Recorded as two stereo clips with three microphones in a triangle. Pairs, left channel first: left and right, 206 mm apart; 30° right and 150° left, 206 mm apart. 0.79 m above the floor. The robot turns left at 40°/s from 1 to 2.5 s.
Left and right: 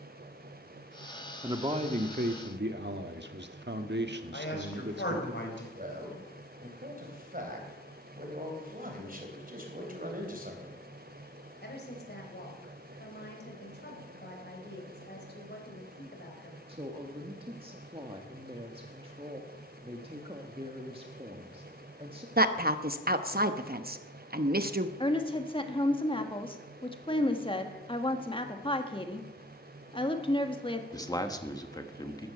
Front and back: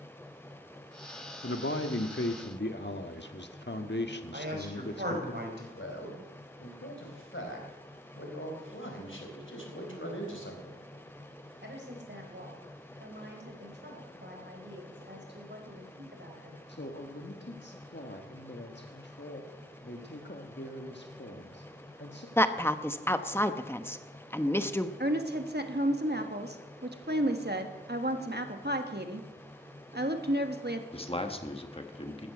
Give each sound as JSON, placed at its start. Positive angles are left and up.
{"t": 1.4, "sound": "a man speaking", "azimuth_deg": -15, "distance_m": 1.3}
{"t": 4.3, "sound": "a man speaking", "azimuth_deg": 115, "distance_m": 4.0}
{"t": 5.8, "sound": "a man speaking", "azimuth_deg": -45, "distance_m": 3.5}
{"t": 11.6, "sound": "a woman speaking", "azimuth_deg": 125, "distance_m": 3.5}
{"t": 16.7, "sound": "a woman speaking", "azimuth_deg": -30, "distance_m": 1.5}
{"t": 22.4, "sound": "a woman speaking", "azimuth_deg": -105, "distance_m": 0.9}
{"t": 25.0, "sound": "a woman speaking", "azimuth_deg": 145, "distance_m": 1.4}
{"t": 30.9, "sound": "a man speaking", "azimuth_deg": 25, "distance_m": 1.4}